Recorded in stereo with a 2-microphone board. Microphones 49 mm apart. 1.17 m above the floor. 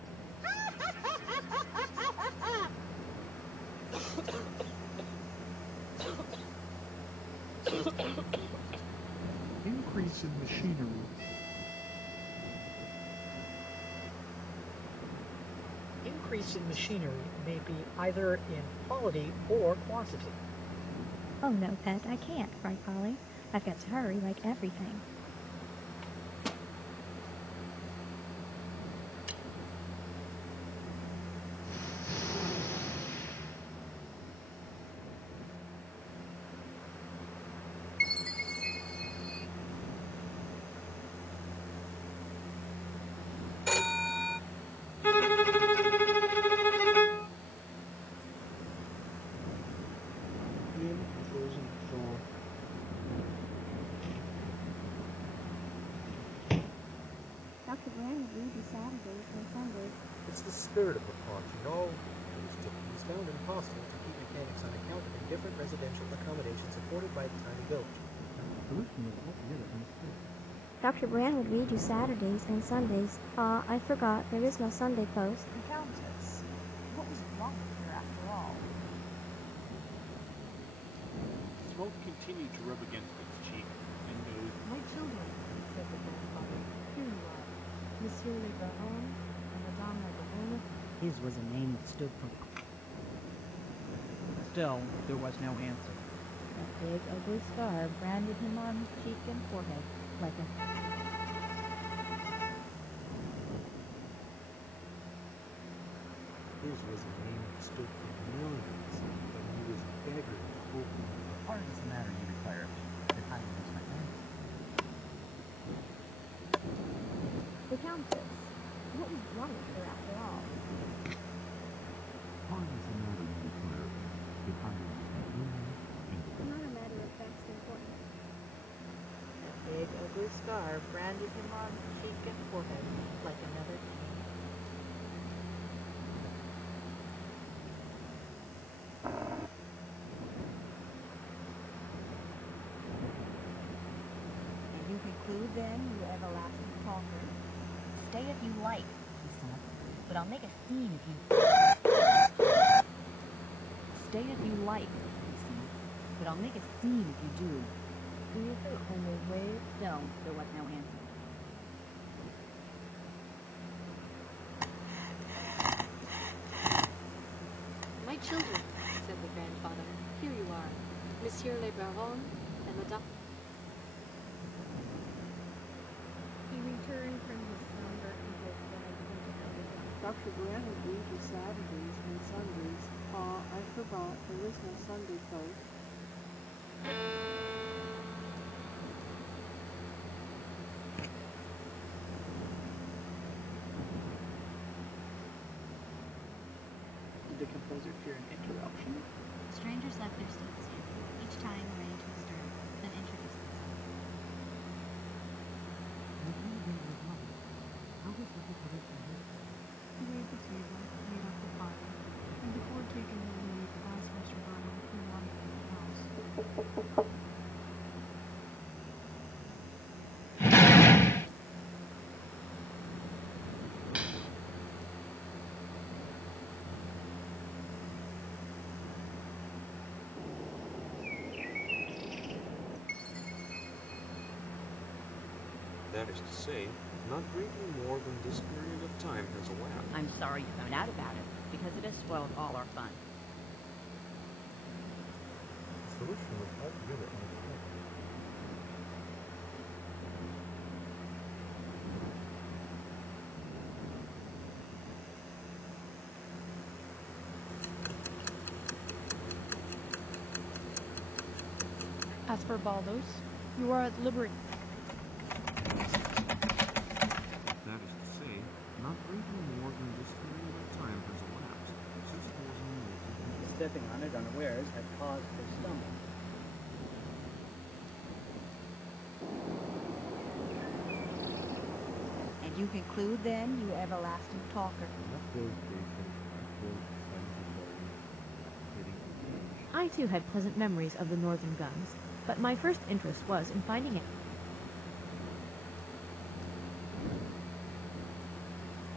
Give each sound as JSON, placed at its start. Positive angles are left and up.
{"t": 0.4, "sound": "laughter", "side_deg": -70}
{"t": 3.9, "sound": "a cough", "side_deg": -15}
{"t": 9.6, "sound": "a man speaking", "side_deg": -60}
{"t": 11.2, "sound": "a trumpet", "side_deg": -50}
{"t": 16.0, "sound": "a man speaking", "side_deg": 10}
{"t": 21.4, "sound": "a woman speaking", "side_deg": 0}
{"t": 26.0, "sound": "a microwave", "side_deg": 0}
{"t": 29.3, "sound": "a splash", "side_deg": -30}
{"t": 31.6, "sound": "an explosion", "side_deg": 55}
{"t": 38.0, "sound": "a chime", "side_deg": 20}
{"t": 43.7, "sound": "a phone ringing", "side_deg": 5}
{"t": 45.0, "sound": "a violin", "side_deg": 45}
{"t": 50.8, "sound": "a drawer", "side_deg": 5}
{"t": 57.7, "sound": "a woman speaking", "side_deg": -80}
{"t": 60.3, "sound": "a man speaking", "side_deg": 75}
{"t": 62.8, "sound": "a man speaking", "side_deg": -75}
{"t": 68.6, "sound": "a man speaking", "side_deg": -30}
{"t": 70.8, "sound": "a woman speaking", "side_deg": 65}
{"t": 75.5, "sound": "a woman speaking", "side_deg": 75}
{"t": 81.7, "sound": "a man speaking", "side_deg": -40}
{"t": 84.6, "sound": "a woman speaking", "side_deg": 80}
{"t": 91.0, "sound": "a man speaking", "side_deg": 50}
{"t": 92.4, "sound": "a crack", "side_deg": -10}
{"t": 94.4, "sound": "a woman speaking", "side_deg": 30}
{"t": 96.6, "sound": "a woman speaking", "side_deg": 50}
{"t": 100.6, "sound": "a violin", "side_deg": 55}
{"t": 106.6, "sound": "a man speaking", "side_deg": 90}
{"t": 111.5, "sound": "a man speaking", "side_deg": -20}
{"t": 113.1, "sound": "chopping", "side_deg": 10}
{"t": 117.7, "sound": "a woman speaking", "side_deg": 40}
{"t": 121.0, "sound": "writing", "side_deg": -5}
{"t": 122.5, "sound": "a man speaking", "side_deg": 5}
{"t": 126.4, "sound": "a woman speaking", "side_deg": 70}
{"t": 129.4, "sound": "a woman speaking", "side_deg": -55}
{"t": 139.0, "sound": "boiling", "side_deg": -70}
{"t": 144.7, "sound": "a woman speaking", "side_deg": -65}
{"t": 148.0, "sound": "a woman speaking", "side_deg": -35}
{"t": 151.3, "sound": "an alarm", "side_deg": 55}
{"t": 153.9, "sound": "a woman speaking", "side_deg": -30}
{"t": 158.3, "sound": "a woman speaking", "side_deg": 85}
{"t": 159.7, "sound": "a woman speaking", "side_deg": -50}
{"t": 164.6, "sound": "a drill", "side_deg": -55}
{"t": 168.0, "sound": "a woman speaking", "side_deg": 0}
{"t": 176.5, "sound": "a woman speaking", "side_deg": -25}
{"t": 180.0, "sound": "a woman speaking", "side_deg": 55}
{"t": 186.8, "sound": "a violin", "side_deg": -35}
{"t": 191.0, "sound": "writing", "side_deg": 65}
{"t": 197.3, "sound": "a man speaking", "side_deg": -10}
{"t": 199.5, "sound": "a woman speaking", "side_deg": -15}
{"t": 206.2, "sound": "a man speaking", "side_deg": -40}
{"t": 210.0, "sound": "a woman speaking", "side_deg": 30}
{"t": 216.2, "sound": "knocking", "side_deg": 0}
{"t": 220.4, "sound": "a door slam", "side_deg": 65}
{"t": 223.9, "sound": "a clap", "side_deg": -25}
{"t": 230.2, "sound": "a bird", "side_deg": -5}
{"t": 232.9, "sound": "a chime", "side_deg": 20}
{"t": 235.9, "sound": "a man speaking", "side_deg": 5}
{"t": 239.9, "sound": "a woman speaking", "side_deg": 35}
{"t": 245.8, "sound": "a man speaking", "side_deg": 65}
{"t": 257.5, "sound": "ticking", "side_deg": 50}
{"t": 262.3, "sound": "a woman speaking", "side_deg": -10}
{"t": 264.4, "sound": "typing on a keyboard", "side_deg": 55}
{"t": 267.6, "sound": "a man speaking", "side_deg": -55}
{"t": 273.4, "sound": "a man speaking", "side_deg": 35}
{"t": 279.2, "sound": "a bird", "side_deg": -80}
{"t": 282.4, "sound": "a woman speaking", "side_deg": -5}
{"t": 285.0, "sound": "a man speaking", "side_deg": 45}
{"t": 289.7, "sound": "a woman speaking", "side_deg": -55}